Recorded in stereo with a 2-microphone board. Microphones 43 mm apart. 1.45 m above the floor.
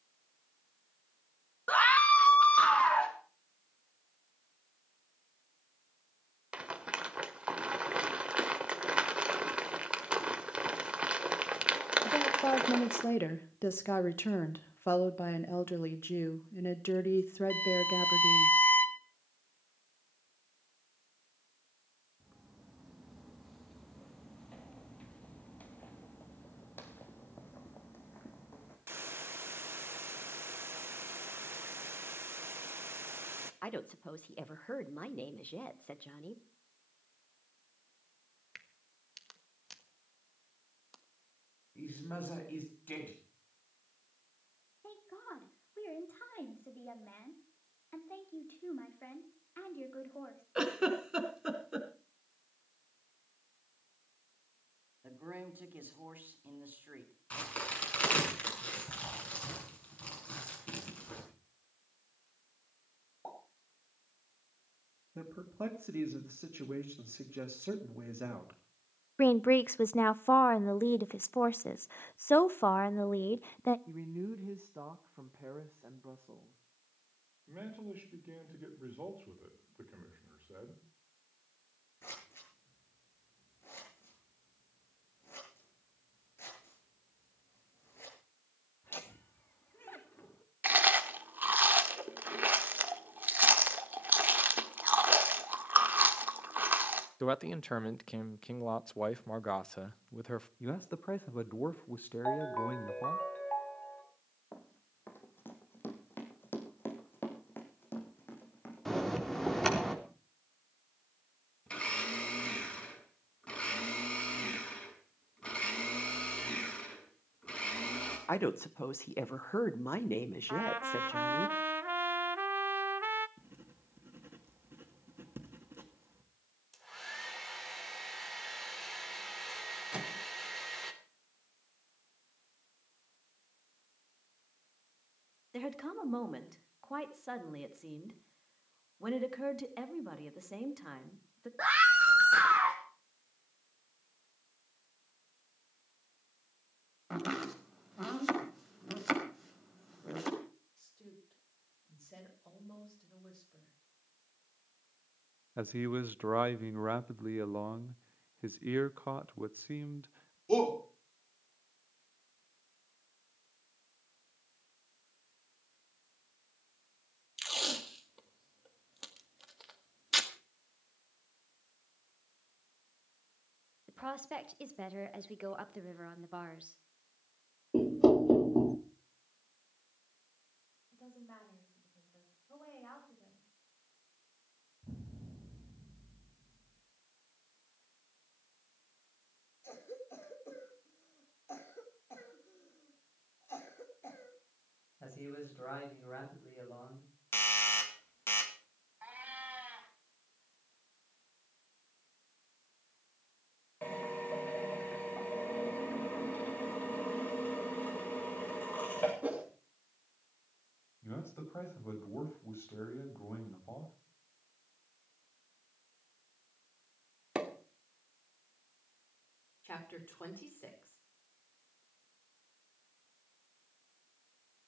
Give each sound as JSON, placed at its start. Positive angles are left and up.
{"t": 1.7, "sound": "a scream", "side_deg": 40, "distance_m": 2.5}
{"t": 6.5, "sound": "a rattle", "side_deg": -25, "distance_m": 1.7}
{"t": 12.1, "sound": "a woman speaking", "side_deg": 75, "distance_m": 1.9}
{"t": 17.5, "sound": "a violin", "side_deg": 50, "distance_m": 0.7}
{"t": 22.2, "sound": "footsteps", "side_deg": -10, "distance_m": 3.0}
{"t": 28.9, "sound": "a hiss", "side_deg": -70, "distance_m": 1.1}
{"t": 33.6, "sound": "a woman speaking", "side_deg": 40, "distance_m": 1.3}
{"t": 38.5, "sound": "a crack", "side_deg": 5, "distance_m": 1.6}
{"t": 41.8, "sound": "a man speaking", "side_deg": 50, "distance_m": 7.5}
{"t": 44.8, "sound": "a woman speaking", "side_deg": 55, "distance_m": 3.5}
{"t": 50.5, "sound": "a giggle", "side_deg": -15, "distance_m": 3.0}
{"t": 55.0, "sound": "a man speaking", "side_deg": -50, "distance_m": 3.5}
{"t": 57.3, "sound": "a crack", "side_deg": 35, "distance_m": 7.5}
{"t": 63.2, "sound": "a pop", "side_deg": 50, "distance_m": 9.5}
{"t": 65.2, "sound": "a man speaking", "side_deg": -75, "distance_m": 2.5}
{"t": 69.2, "sound": "a woman speaking", "side_deg": 65, "distance_m": 0.6}
{"t": 73.9, "sound": "a man speaking", "side_deg": -65, "distance_m": 1.3}
{"t": 77.5, "sound": "a man speaking", "side_deg": -55, "distance_m": 3.5}
{"t": 82.0, "sound": "scissors", "side_deg": 75, "distance_m": 9.5}
{"t": 88.8, "sound": "laughter", "side_deg": 65, "distance_m": 2.5}
{"t": 90.6, "sound": "chewing", "side_deg": -50, "distance_m": 1.4}
{"t": 97.2, "sound": "a man speaking", "side_deg": 15, "distance_m": 0.6}
{"t": 100.6, "sound": "a man speaking", "side_deg": 50, "distance_m": 0.9}
{"t": 102.2, "sound": "a ringtone", "side_deg": 40, "distance_m": 4.0}
{"t": 104.5, "sound": "running footsteps", "side_deg": 60, "distance_m": 2.5}
{"t": 108.8, "sound": "a bell", "side_deg": 10, "distance_m": 3.5}
{"t": 111.7, "sound": "a blender", "side_deg": 30, "distance_m": 7.0}
{"t": 118.3, "sound": "a woman speaking", "side_deg": 75, "distance_m": 1.2}
{"t": 120.5, "sound": "a trumpet", "side_deg": -60, "distance_m": 0.6}
{"t": 123.4, "sound": "writing", "side_deg": -70, "distance_m": 2.0}
{"t": 126.7, "sound": "a hair dryer", "side_deg": 5, "distance_m": 3.0}
{"t": 129.9, "sound": "a microwave", "side_deg": -30, "distance_m": 1.3}
{"t": 135.5, "sound": "a woman speaking", "side_deg": -5, "distance_m": 2.5}
{"t": 141.6, "sound": "a scream", "side_deg": -35, "distance_m": 1.4}
{"t": 147.1, "sound": "chopping", "side_deg": 0, "distance_m": 5.0}
{"t": 150.8, "sound": "a woman speaking", "side_deg": 15, "distance_m": 8.5}
{"t": 155.6, "sound": "a man speaking", "side_deg": -50, "distance_m": 0.6}
{"t": 160.5, "sound": "a shout", "side_deg": 20, "distance_m": 4.5}
{"t": 167.4, "sound": "tape being pulled", "side_deg": -5, "distance_m": 1.8}
{"t": 173.9, "sound": "a woman speaking", "side_deg": -30, "distance_m": 1.6}
{"t": 177.7, "sound": "knocking", "side_deg": 5, "distance_m": 0.8}
{"t": 180.9, "sound": "a woman speaking", "side_deg": 55, "distance_m": 9.0}
{"t": 184.8, "sound": "an explosion", "side_deg": -20, "distance_m": 3.5}
{"t": 189.6, "sound": "a cough", "side_deg": 85, "distance_m": 4.0}
{"t": 195.0, "sound": "a man speaking", "side_deg": 70, "distance_m": 8.5}
{"t": 197.3, "sound": "a doorbell", "side_deg": 70, "distance_m": 2.5}
{"t": 199.0, "sound": "a cat meowing", "side_deg": -40, "distance_m": 4.0}
{"t": 203.8, "sound": "a drill", "side_deg": 50, "distance_m": 8.0}
{"t": 209.2, "sound": "a whoosh", "side_deg": -35, "distance_m": 4.5}
{"t": 211.0, "sound": "a man speaking", "side_deg": 80, "distance_m": 7.5}
{"t": 217.3, "sound": "a pop", "side_deg": -25, "distance_m": 2.5}
{"t": 219.6, "sound": "a woman speaking", "side_deg": 55, "distance_m": 6.0}